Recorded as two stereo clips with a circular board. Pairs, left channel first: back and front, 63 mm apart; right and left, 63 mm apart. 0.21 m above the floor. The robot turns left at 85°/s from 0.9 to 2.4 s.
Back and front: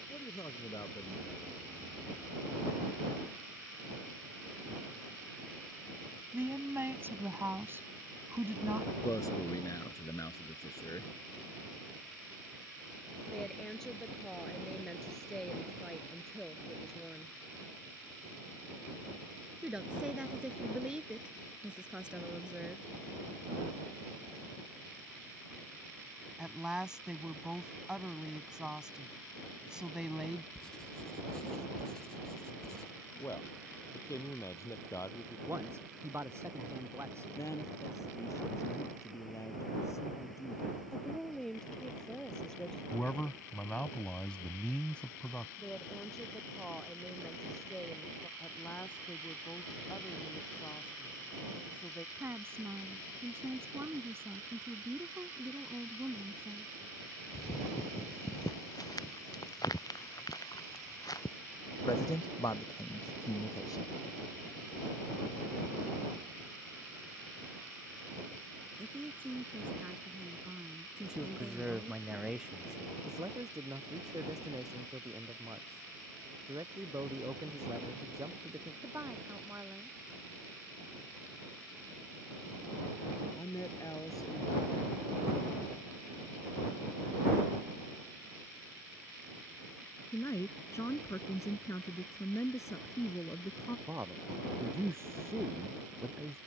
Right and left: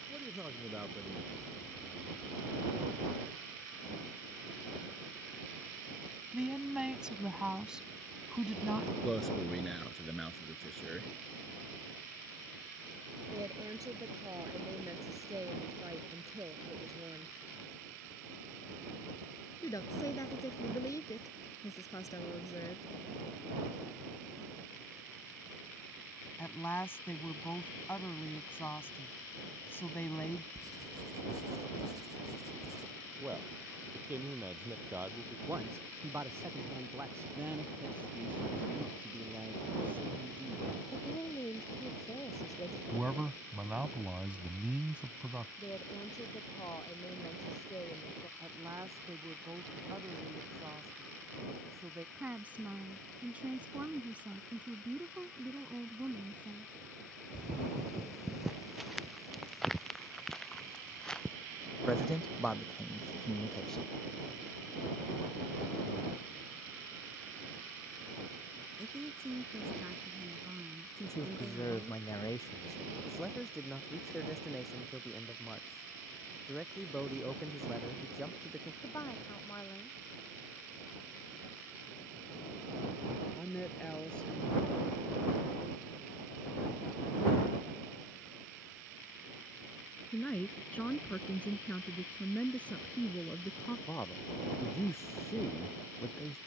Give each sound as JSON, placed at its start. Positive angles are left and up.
{"t": 0.1, "sound": "a man speaking", "azimuth_deg": 170}
{"t": 6.3, "sound": "a woman speaking", "azimuth_deg": 15}
{"t": 9.0, "sound": "a man speaking", "azimuth_deg": 180}
{"t": 13.3, "sound": "a woman speaking", "azimuth_deg": 100}
{"t": 19.6, "sound": "a woman speaking", "azimuth_deg": -75}
{"t": 26.4, "sound": "a woman speaking", "azimuth_deg": -70}
{"t": 30.6, "sound": "writing", "azimuth_deg": 100}
{"t": 33.2, "sound": "a man speaking", "azimuth_deg": 140}
{"t": 35.5, "sound": "a man speaking", "azimuth_deg": 45}
{"t": 37.4, "sound": "a woman speaking", "azimuth_deg": 145}
{"t": 40.9, "sound": "a woman speaking", "azimuth_deg": -100}
{"t": 42.9, "sound": "a man speaking", "azimuth_deg": 130}
{"t": 45.6, "sound": "a woman speaking", "azimuth_deg": -100}
{"t": 48.4, "sound": "a woman speaking", "azimuth_deg": 125}
{"t": 52.1, "sound": "a woman speaking", "azimuth_deg": 30}
{"t": 57.3, "sound": "footsteps", "azimuth_deg": 165}
{"t": 61.9, "sound": "a man speaking", "azimuth_deg": -175}
{"t": 68.8, "sound": "a woman speaking", "azimuth_deg": 50}
{"t": 71.0, "sound": "a man speaking", "azimuth_deg": -80}
{"t": 73.1, "sound": "a man speaking", "azimuth_deg": -5}
{"t": 78.8, "sound": "a woman speaking", "azimuth_deg": -50}
{"t": 83.3, "sound": "a woman speaking", "azimuth_deg": -165}
{"t": 90.1, "sound": "a woman speaking", "azimuth_deg": -155}
{"t": 93.9, "sound": "a man speaking", "azimuth_deg": -45}